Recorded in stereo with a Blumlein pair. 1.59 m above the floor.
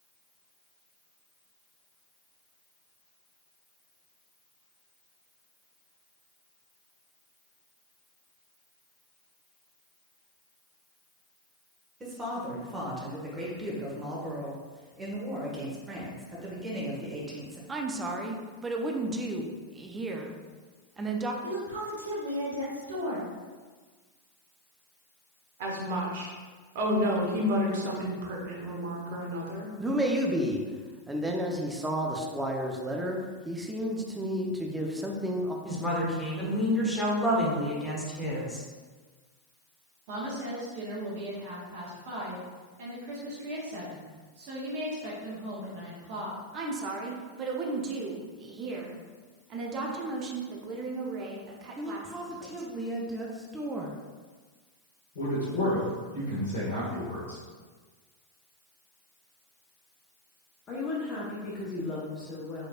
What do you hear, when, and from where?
12.0 s a woman speaking: 15° right, 1.5 m
17.7 s a woman speaking: 20° right, 0.6 m
21.4 s a woman speaking: 60° right, 1.8 m
25.6 s a woman speaking: 50° right, 1.1 m
29.8 s a man speaking: 10° right, 0.7 m
35.6 s a woman speaking: 5° left, 1.5 m
40.1 s a woman speaking: 50° right, 1.5 m
46.5 s a woman speaking: 35° right, 0.9 m
51.8 s a woman speaking: 15° right, 0.6 m
55.1 s a man speaking: 55° left, 2.0 m
60.7 s a woman speaking: 25° left, 1.0 m